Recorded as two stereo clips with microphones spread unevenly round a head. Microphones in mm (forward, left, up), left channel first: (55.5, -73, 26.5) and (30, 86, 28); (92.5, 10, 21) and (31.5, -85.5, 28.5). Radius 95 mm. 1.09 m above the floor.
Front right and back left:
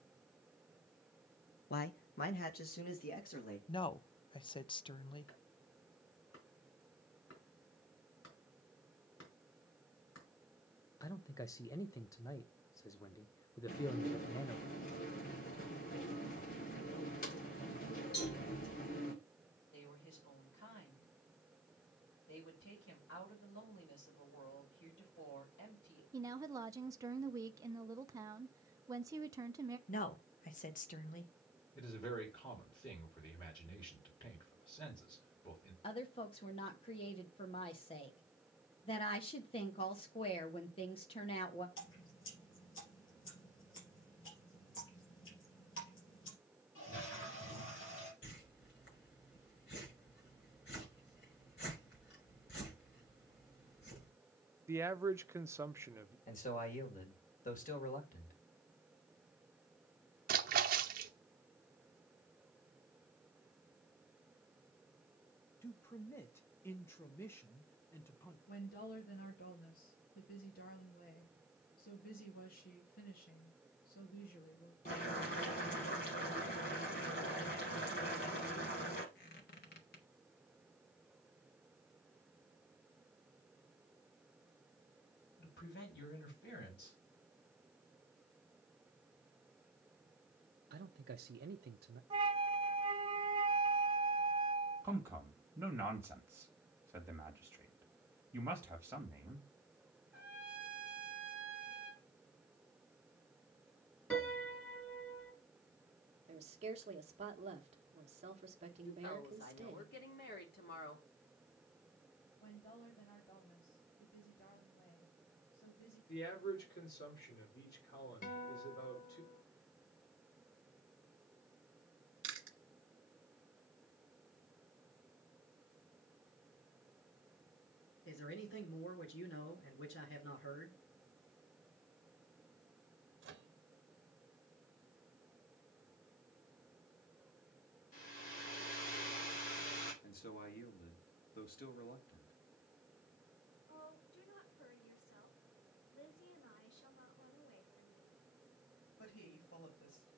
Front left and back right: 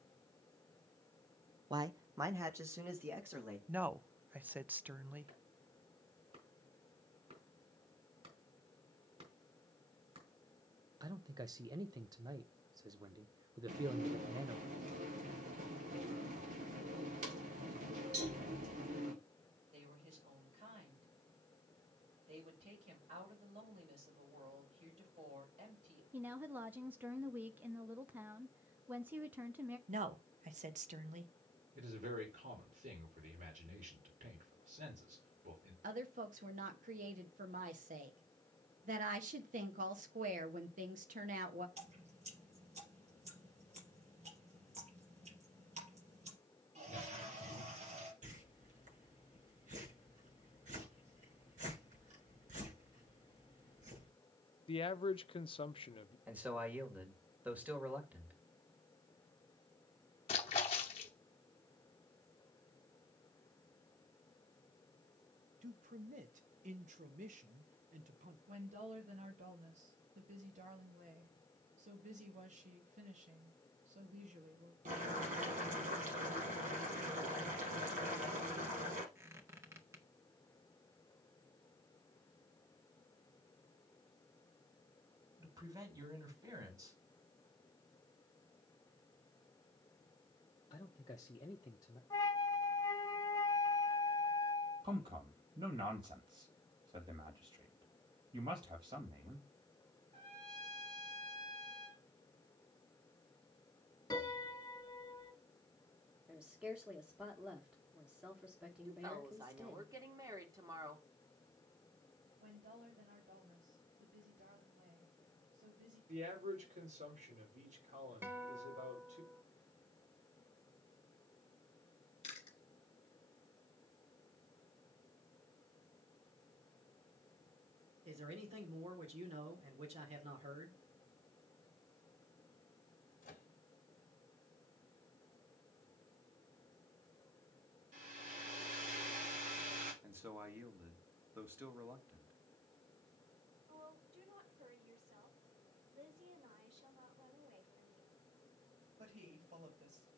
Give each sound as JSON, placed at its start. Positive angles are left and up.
{"t": 1.7, "sound": "a man speaking", "azimuth_deg": -70, "distance_m": 0.6}
{"t": 3.7, "sound": "a woman speaking", "azimuth_deg": -50, "distance_m": 0.5}
{"t": 5.3, "sound": "chopping", "azimuth_deg": -90, "distance_m": 4.5}
{"t": 11.0, "sound": "a man speaking", "azimuth_deg": -125, "distance_m": 0.6}
{"t": 13.7, "sound": "dishes clattering", "azimuth_deg": -130, "distance_m": 1.8}
{"t": 18.1, "sound": "a cowbell", "azimuth_deg": -115, "distance_m": 6.0}
{"t": 19.7, "sound": "a woman speaking", "azimuth_deg": -105, "distance_m": 6.0}
{"t": 26.1, "sound": "a woman speaking", "azimuth_deg": 165, "distance_m": 0.6}
{"t": 29.9, "sound": "a woman speaking", "azimuth_deg": -125, "distance_m": 1.0}
{"t": 31.8, "sound": "a man speaking", "azimuth_deg": -150, "distance_m": 2.5}
{"t": 35.8, "sound": "a woman speaking", "azimuth_deg": -145, "distance_m": 1.1}
{"t": 41.8, "sound": "dripping", "azimuth_deg": -105, "distance_m": 4.0}
{"t": 46.8, "sound": "a toilet flushing", "azimuth_deg": -110, "distance_m": 4.0}
{"t": 48.2, "sound": "a whoosh", "azimuth_deg": -120, "distance_m": 6.0}
{"t": 54.7, "sound": "a man speaking", "azimuth_deg": 25, "distance_m": 0.7}
{"t": 56.3, "sound": "a man speaking", "azimuth_deg": -45, "distance_m": 2.5}
{"t": 60.3, "sound": "a splash", "azimuth_deg": 100, "distance_m": 0.8}
{"t": 65.6, "sound": "a man speaking", "azimuth_deg": -160, "distance_m": 0.9}
{"t": 68.5, "sound": "a woman speaking", "azimuth_deg": -120, "distance_m": 1.8}
{"t": 74.8, "sound": "boiling", "azimuth_deg": -130, "distance_m": 4.5}
{"t": 79.2, "sound": "a squeak", "azimuth_deg": -55, "distance_m": 1.8}
{"t": 85.4, "sound": "a man speaking", "azimuth_deg": -70, "distance_m": 3.0}
{"t": 90.7, "sound": "a man speaking", "azimuth_deg": 115, "distance_m": 0.6}
{"t": 92.1, "sound": "a flute", "azimuth_deg": 100, "distance_m": 0.7}
{"t": 94.8, "sound": "a man speaking", "azimuth_deg": 175, "distance_m": 1.7}
{"t": 100.1, "sound": "a trumpet", "azimuth_deg": 180, "distance_m": 1.2}
{"t": 104.1, "sound": "a piano", "azimuth_deg": 0, "distance_m": 2.0}
{"t": 106.3, "sound": "a woman speaking", "azimuth_deg": 155, "distance_m": 1.4}
{"t": 108.8, "sound": "a woman speaking", "azimuth_deg": -65, "distance_m": 2.5}
{"t": 112.4, "sound": "a woman speaking", "azimuth_deg": -145, "distance_m": 2.5}
{"t": 116.1, "sound": "a man speaking", "azimuth_deg": -115, "distance_m": 5.0}
{"t": 118.2, "sound": "a guitar", "azimuth_deg": -65, "distance_m": 1.0}
{"t": 122.2, "sound": "chewing", "azimuth_deg": 120, "distance_m": 1.4}
{"t": 128.1, "sound": "a man speaking", "azimuth_deg": -100, "distance_m": 3.5}
{"t": 133.2, "sound": "a microwave", "azimuth_deg": 95, "distance_m": 0.9}
{"t": 137.9, "sound": "a hair dryer", "azimuth_deg": -130, "distance_m": 3.0}
{"t": 140.0, "sound": "a man speaking", "azimuth_deg": -50, "distance_m": 2.0}
{"t": 143.7, "sound": "a woman speaking", "azimuth_deg": -100, "distance_m": 5.0}
{"t": 149.0, "sound": "a woman speaking", "azimuth_deg": -110, "distance_m": 6.0}